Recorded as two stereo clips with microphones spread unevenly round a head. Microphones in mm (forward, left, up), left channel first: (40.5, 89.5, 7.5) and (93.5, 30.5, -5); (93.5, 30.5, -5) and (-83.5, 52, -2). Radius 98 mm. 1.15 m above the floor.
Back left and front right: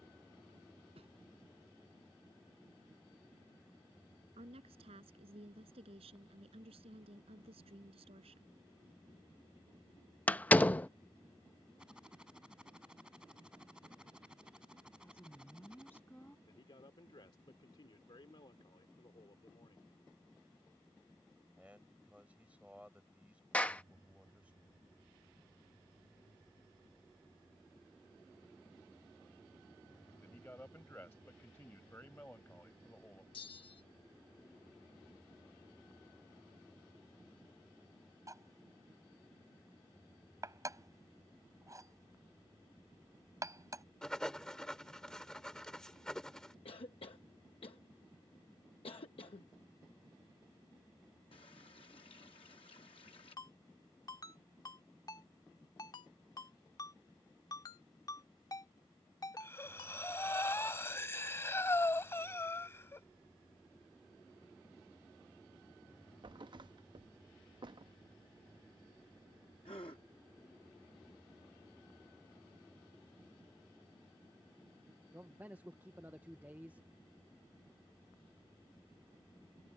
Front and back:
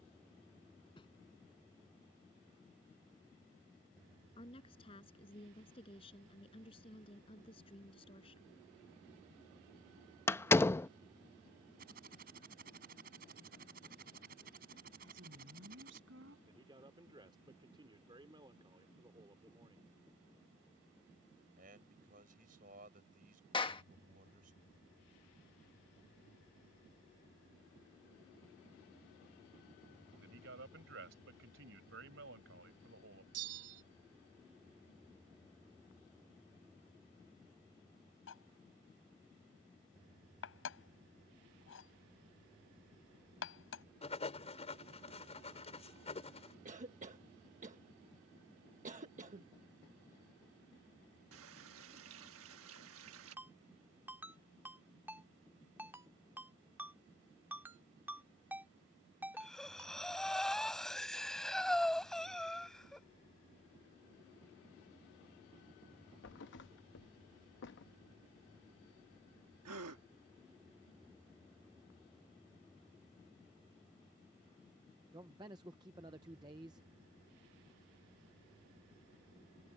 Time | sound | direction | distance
1.0 | a whoosh | 75° right | ?
4.4 | a woman speaking | 75° right | ?
10.3 | a door slam | 70° left | ?
11.8 | typing on a keyboard | 135° right | ?
15.0 | a woman speaking | 145° right | ?
16.5 | a man speaking | 105° left | ?
21.6 | a man speaking | 130° right | ?
23.5 | a clap | 60° left | ?
30.2 | a man speaking | 150° right | ?
33.3 | a bell | 160° left | ?
38.3 | cutlery clinking | 5° left | ?
44.0 | writing | 50° left | ?
46.6 | a cough | 120° left | ?
51.3 | a running tap | 175° left | ?
53.4 | a ringtone | 95° left | ?
59.3 | breathing | 80° left | ?
66.2 | a thud | 25° right | ?
69.7 | a gasp | 170° right | ?
75.1 | a man speaking | 115° right | ?